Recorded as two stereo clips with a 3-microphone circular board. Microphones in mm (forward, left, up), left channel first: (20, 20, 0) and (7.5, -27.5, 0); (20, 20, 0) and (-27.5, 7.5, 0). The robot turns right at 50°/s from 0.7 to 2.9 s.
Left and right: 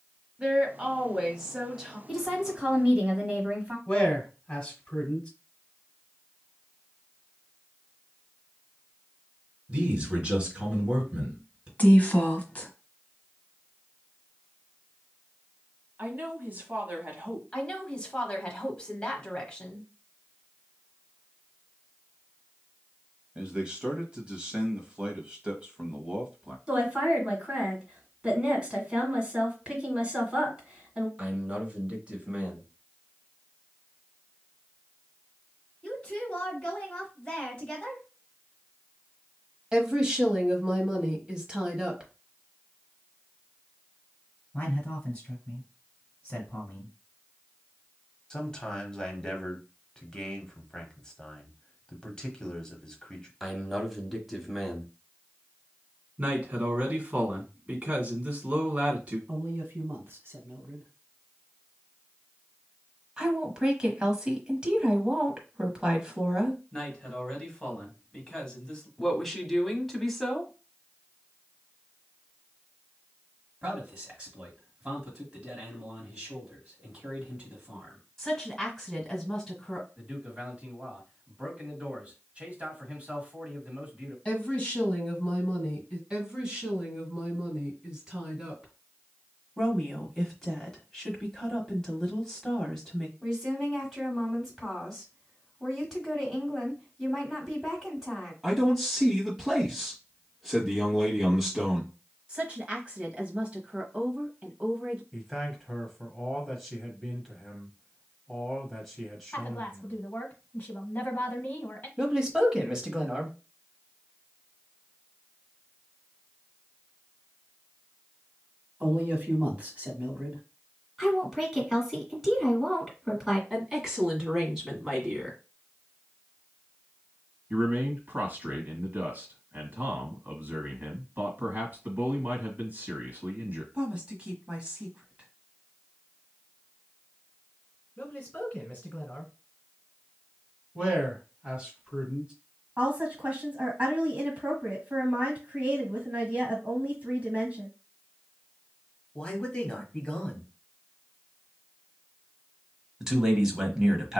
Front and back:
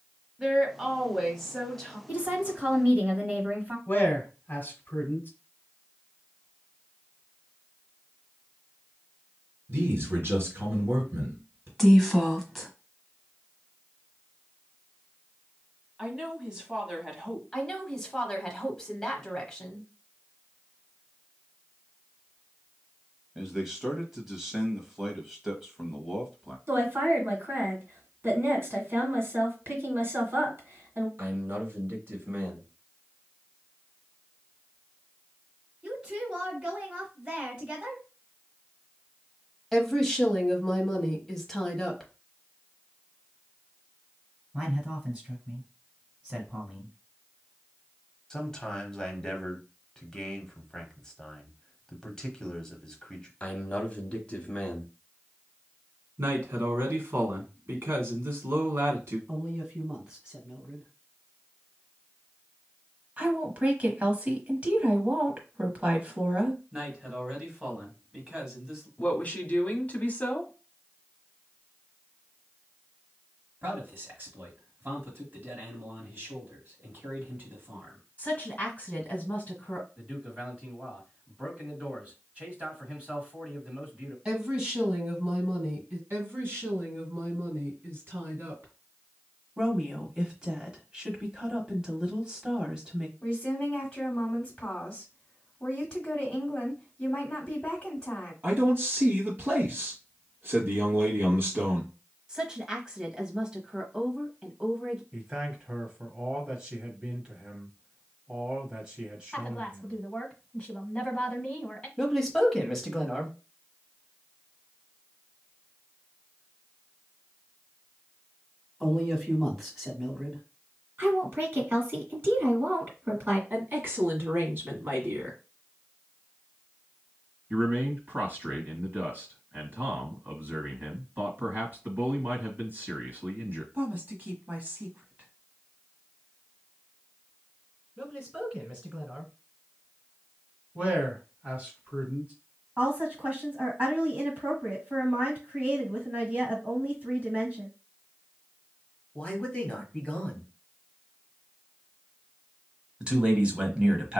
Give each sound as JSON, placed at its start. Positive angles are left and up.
{"t": 0.4, "sound": "a woman speaking", "azimuth_deg": -95, "distance_m": 1.3}
{"t": 2.1, "sound": "a woman speaking", "azimuth_deg": 165, "distance_m": 1.5}
{"t": 3.9, "sound": "a man speaking", "azimuth_deg": 5, "distance_m": 1.4}
{"t": 9.7, "sound": "a man speaking", "azimuth_deg": -170, "distance_m": 2.0}
{"t": 11.8, "sound": "a woman speaking", "azimuth_deg": 100, "distance_m": 1.3}
{"t": 16.0, "sound": "a woman speaking", "azimuth_deg": -100, "distance_m": 1.3}
{"t": 17.5, "sound": "a woman speaking", "azimuth_deg": 70, "distance_m": 1.0}
{"t": 23.4, "sound": "a man speaking", "azimuth_deg": -90, "distance_m": 1.0}
{"t": 26.7, "sound": "a woman speaking", "azimuth_deg": -165, "distance_m": 1.9}
{"t": 31.2, "sound": "a man speaking", "azimuth_deg": -160, "distance_m": 1.7}
{"t": 35.8, "sound": "a woman speaking", "azimuth_deg": 135, "distance_m": 1.4}
{"t": 39.7, "sound": "a woman speaking", "azimuth_deg": -50, "distance_m": 1.0}
{"t": 44.5, "sound": "a man speaking", "azimuth_deg": 140, "distance_m": 1.8}
{"t": 48.3, "sound": "a man speaking", "azimuth_deg": 55, "distance_m": 0.9}
{"t": 53.4, "sound": "a man speaking", "azimuth_deg": -15, "distance_m": 1.0}
{"t": 56.2, "sound": "a man speaking", "azimuth_deg": -160, "distance_m": 1.8}
{"t": 59.3, "sound": "a man speaking", "azimuth_deg": -95, "distance_m": 1.6}
{"t": 63.2, "sound": "a woman speaking", "azimuth_deg": -160, "distance_m": 1.1}
{"t": 66.7, "sound": "a man speaking", "azimuth_deg": 130, "distance_m": 1.7}
{"t": 69.0, "sound": "a woman speaking", "azimuth_deg": -10, "distance_m": 1.1}
{"t": 73.6, "sound": "a man speaking", "azimuth_deg": -165, "distance_m": 1.6}
{"t": 78.2, "sound": "a woman speaking", "azimuth_deg": 0, "distance_m": 1.8}
{"t": 80.0, "sound": "a man speaking", "azimuth_deg": -130, "distance_m": 1.5}
{"t": 84.2, "sound": "a woman speaking", "azimuth_deg": 130, "distance_m": 2.0}
{"t": 86.1, "sound": "a woman speaking", "azimuth_deg": -175, "distance_m": 2.0}
{"t": 89.6, "sound": "a woman speaking", "azimuth_deg": 140, "distance_m": 1.2}
{"t": 93.2, "sound": "a woman speaking", "azimuth_deg": -25, "distance_m": 1.4}
{"t": 98.4, "sound": "a man speaking", "azimuth_deg": 180, "distance_m": 1.4}
{"t": 102.3, "sound": "a woman speaking", "azimuth_deg": -110, "distance_m": 1.0}
{"t": 105.1, "sound": "a man speaking", "azimuth_deg": 155, "distance_m": 1.0}
{"t": 109.3, "sound": "a woman speaking", "azimuth_deg": 85, "distance_m": 1.2}
{"t": 112.0, "sound": "a man speaking", "azimuth_deg": -55, "distance_m": 1.0}
{"t": 118.8, "sound": "a man speaking", "azimuth_deg": -75, "distance_m": 1.6}
{"t": 121.0, "sound": "a woman speaking", "azimuth_deg": 165, "distance_m": 1.8}
{"t": 123.5, "sound": "a woman speaking", "azimuth_deg": 180, "distance_m": 1.5}
{"t": 127.5, "sound": "a man speaking", "azimuth_deg": -140, "distance_m": 1.7}
{"t": 133.7, "sound": "a woman speaking", "azimuth_deg": -150, "distance_m": 1.2}
{"t": 138.0, "sound": "a man speaking", "azimuth_deg": 120, "distance_m": 1.9}
{"t": 140.8, "sound": "a man speaking", "azimuth_deg": -155, "distance_m": 1.8}
{"t": 142.8, "sound": "a woman speaking", "azimuth_deg": -140, "distance_m": 1.8}
{"t": 149.2, "sound": "a man speaking", "azimuth_deg": 40, "distance_m": 1.2}
{"t": 153.0, "sound": "a man speaking", "azimuth_deg": -165, "distance_m": 0.9}